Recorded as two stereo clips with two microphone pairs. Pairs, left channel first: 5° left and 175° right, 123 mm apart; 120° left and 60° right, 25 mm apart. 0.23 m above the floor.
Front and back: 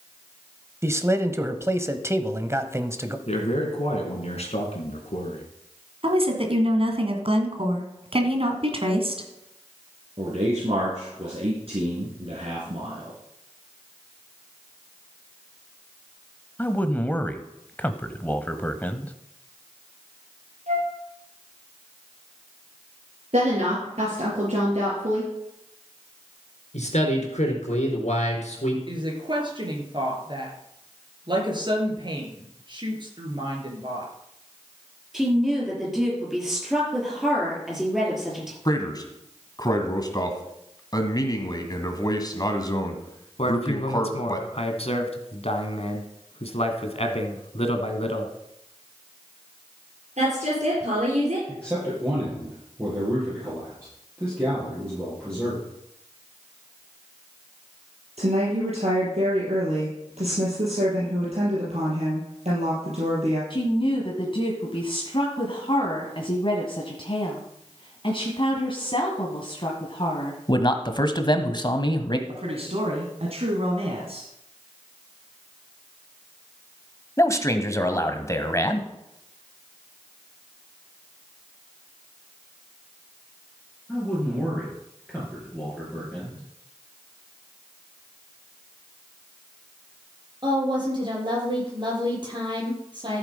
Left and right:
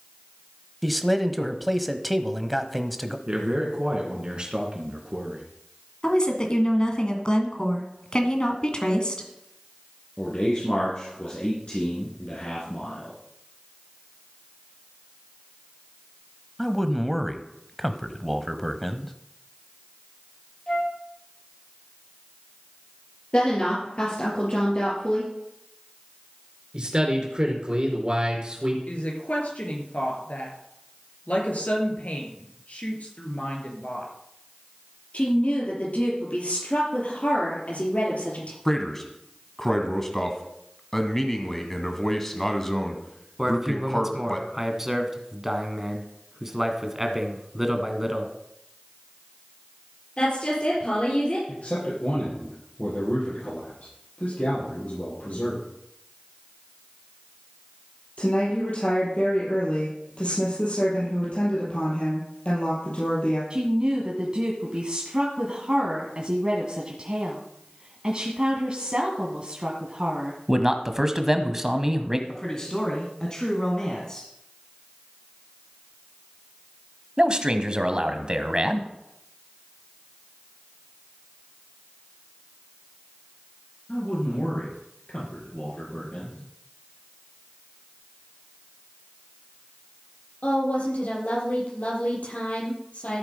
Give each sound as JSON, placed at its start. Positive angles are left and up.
{"t": 0.8, "sound": "a man speaking", "azimuth_deg": -150, "distance_m": 1.0}
{"t": 3.3, "sound": "a man speaking", "azimuth_deg": -5, "distance_m": 3.0}
{"t": 6.0, "sound": "a woman speaking", "azimuth_deg": 170, "distance_m": 2.0}
{"t": 10.2, "sound": "a man speaking", "azimuth_deg": 150, "distance_m": 4.0}
{"t": 16.6, "sound": "a man speaking", "azimuth_deg": 50, "distance_m": 1.0}
{"t": 20.7, "sound": "a flute", "azimuth_deg": 180, "distance_m": 4.0}
{"t": 23.3, "sound": "a woman speaking", "azimuth_deg": 160, "distance_m": 4.0}
{"t": 26.7, "sound": "a man speaking", "azimuth_deg": 0, "distance_m": 4.0}
{"t": 28.9, "sound": "a woman speaking", "azimuth_deg": 140, "distance_m": 4.0}
{"t": 35.1, "sound": "a woman speaking", "azimuth_deg": 100, "distance_m": 5.0}
{"t": 38.6, "sound": "a man speaking", "azimuth_deg": 50, "distance_m": 1.8}
{"t": 43.4, "sound": "a man speaking", "azimuth_deg": 20, "distance_m": 1.7}
{"t": 50.2, "sound": "a woman speaking", "azimuth_deg": 170, "distance_m": 6.0}
{"t": 51.5, "sound": "a man speaking", "azimuth_deg": 115, "distance_m": 6.0}
{"t": 58.2, "sound": "a woman speaking", "azimuth_deg": 160, "distance_m": 5.5}
{"t": 63.5, "sound": "a woman speaking", "azimuth_deg": -15, "distance_m": 1.9}
{"t": 70.5, "sound": "a man speaking", "azimuth_deg": 10, "distance_m": 1.3}
{"t": 72.3, "sound": "a man speaking", "azimuth_deg": 180, "distance_m": 2.0}
{"t": 77.2, "sound": "a man speaking", "azimuth_deg": -35, "distance_m": 1.2}
{"t": 83.9, "sound": "a man speaking", "azimuth_deg": 105, "distance_m": 4.5}
{"t": 90.4, "sound": "a woman speaking", "azimuth_deg": 135, "distance_m": 6.0}